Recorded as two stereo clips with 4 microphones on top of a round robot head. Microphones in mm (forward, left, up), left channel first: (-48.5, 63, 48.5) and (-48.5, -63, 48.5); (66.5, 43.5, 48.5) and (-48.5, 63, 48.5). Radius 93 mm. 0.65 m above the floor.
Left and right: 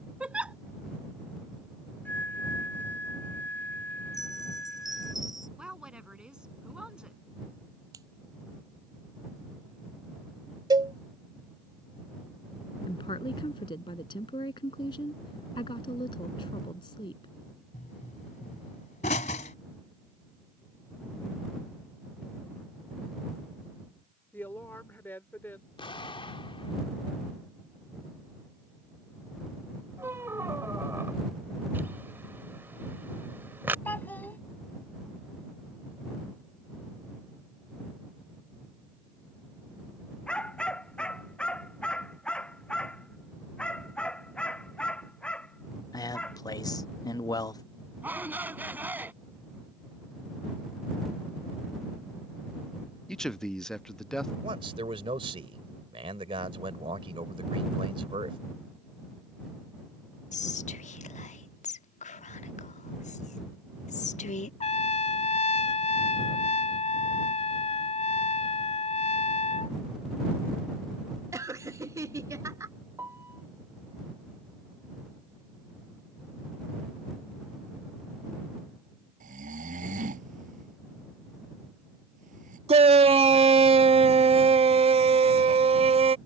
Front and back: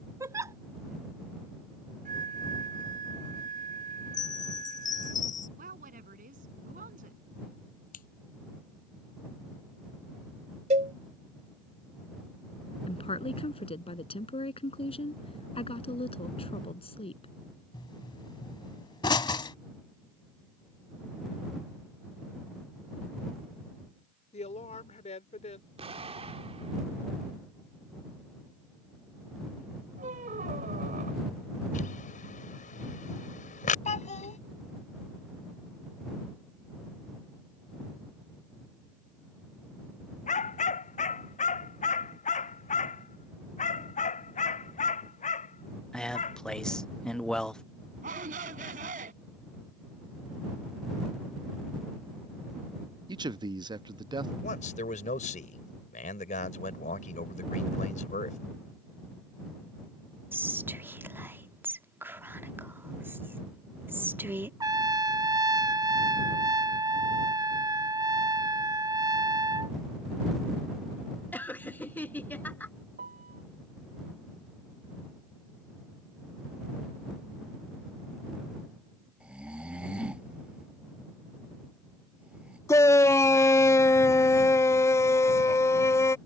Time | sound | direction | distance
0.2 | a giggle | 160° right | ?
2.0 | a flute | 165° left | ?
4.1 | a chime | straight ahead | ?
5.6 | a woman speaking | 175° right | ?
7.9 | scissors | 20° right | ?
10.7 | a cowbell | 145° right | ?
12.9 | a woman speaking | 30° left | ?
17.7 | a pop | 40° left | ?
24.3 | a woman speaking | 15° left | ?
25.8 | an explosion | 140° left | ?
30.0 | a squeak | 160° right | ?
31.7 | crumpling | 10° right | ?
33.9 | a child speaking | 10° left | ?
40.3 | a dog barking | 5° left | ?
45.9 | a man speaking | 70° left | ?
48.0 | a shout | 165° right | ?
53.1 | a man speaking | 175° left | ?
54.4 | a man speaking | 35° right | ?
60.3 | whispering | 100° left | ?
64.6 | a trumpet | 115° left | ?
71.3 | laughter | 65° right | ?
73.0 | a piano | 160° right | ?
79.2 | snoring | 105° right | ?
82.7 | a shout | 70° right | ?